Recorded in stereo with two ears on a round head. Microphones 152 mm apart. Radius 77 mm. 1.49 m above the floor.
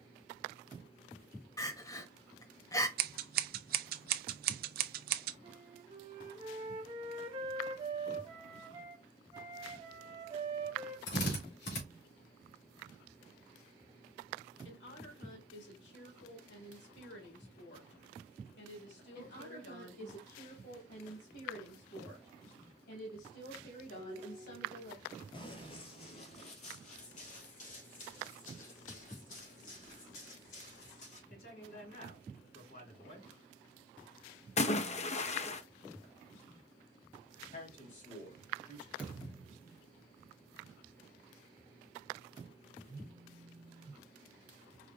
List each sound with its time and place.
1.6 s crying: 20° left (ahead or behind), 1.0 m
3.0 s scissors: 55° right (ahead or behind), 0.6 m
5.4 s a flute: 30° right (ahead or behind), 1.4 m
11.1 s a drill: 70° left (ahead or behind), 2.5 m
14.7 s a woman speaking: 75° left (ahead or behind), 2 m
19.1 s a woman speaking: 65° left (ahead or behind), 1.5 m
23.9 s dishes clattering: 40° left (ahead or behind), 3.5 m
25.3 s running footsteps: 30° left (ahead or behind), 1.7 m; by 31.2 s 45° left (ahead or behind), 4 m
31.3 s a man speaking: 50° left (ahead or behind), 4 m
34.6 s a splash: 40° left (ahead or behind), 0.5 m
37.5 s a man speaking: 45° left (ahead or behind), 3.5 m
39.0 s a thud: 10° right (ahead or behind), 1.1 m
42.9 s a phone buzzing: 10° right (ahead or behind), 2.5 m